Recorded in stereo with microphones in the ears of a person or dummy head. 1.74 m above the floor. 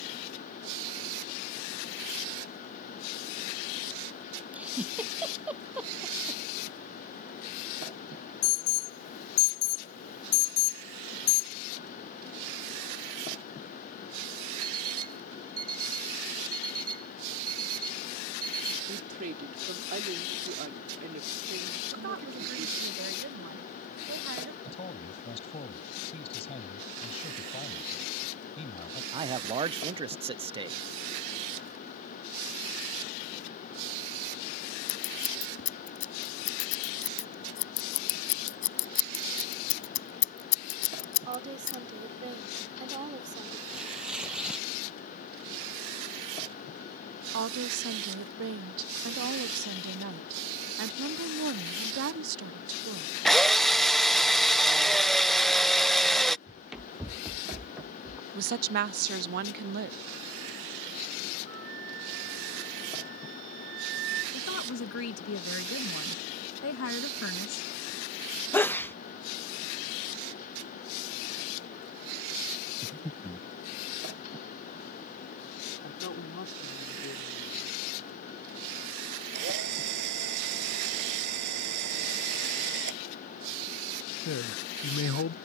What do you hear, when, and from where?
4.5 s a giggle: 15° right (ahead or behind)
8.4 s an alarm: 70° left (ahead or behind)
14.6 s an alarm clock: 40° right (ahead or behind)
18.9 s a woman speaking: 55° right (ahead or behind)
21.9 s a woman speaking: 65° right (ahead or behind)
24.6 s a man speaking: 30° left (ahead or behind)
29.1 s a man speaking: 25° right (ahead or behind)
34.9 s scissors: 65° left (ahead or behind)
41.3 s a woman speaking: 25° right (ahead or behind)
43.7 s tearing paper: 5° left (ahead or behind)
47.3 s a woman speaking: 80° right
53.2 s a drill: 5° left (ahead or behind)
56.5 s running footsteps: 10° right (ahead or behind)
58.4 s a woman speaking: 60° right (ahead or behind)
61.5 s a flute: 80° right
64.3 s a woman speaking: 90° left
68.5 s a sneeze: 20° left (ahead or behind)
72.8 s breathing: 15° left (ahead or behind)
75.8 s a woman speaking: 70° left (ahead or behind)
79.3 s a drill: 60° right (ahead or behind)
84.2 s a man speaking: 85° left